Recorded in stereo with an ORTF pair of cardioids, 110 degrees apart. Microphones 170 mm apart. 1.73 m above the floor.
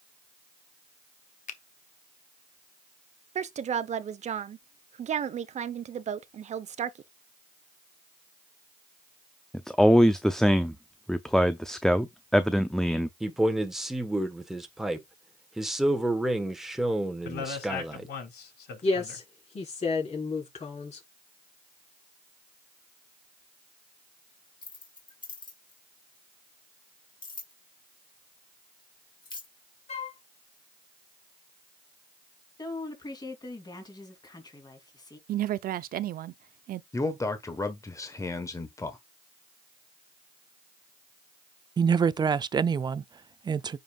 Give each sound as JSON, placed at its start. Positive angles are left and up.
{"t": 1.5, "sound": "a finger snap", "azimuth_deg": 45, "distance_m": 1.1}
{"t": 3.4, "sound": "a woman speaking", "azimuth_deg": -40, "distance_m": 0.9}
{"t": 9.5, "sound": "a man speaking", "azimuth_deg": 5, "distance_m": 0.5}
{"t": 13.2, "sound": "a man speaking", "azimuth_deg": 0, "distance_m": 1.4}
{"t": 17.2, "sound": "a man speaking", "azimuth_deg": 65, "distance_m": 5.0}
{"t": 18.8, "sound": "a woman speaking", "azimuth_deg": 40, "distance_m": 4.5}
{"t": 24.6, "sound": "keys jangling", "azimuth_deg": 25, "distance_m": 2.5}
{"t": 29.9, "sound": "a flute", "azimuth_deg": 35, "distance_m": 2.0}
{"t": 32.6, "sound": "a woman speaking", "azimuth_deg": 20, "distance_m": 3.5}
{"t": 35.3, "sound": "a woman speaking", "azimuth_deg": -55, "distance_m": 0.7}
{"t": 36.9, "sound": "a man speaking", "azimuth_deg": 15, "distance_m": 1.3}
{"t": 41.8, "sound": "a woman speaking", "azimuth_deg": -25, "distance_m": 0.5}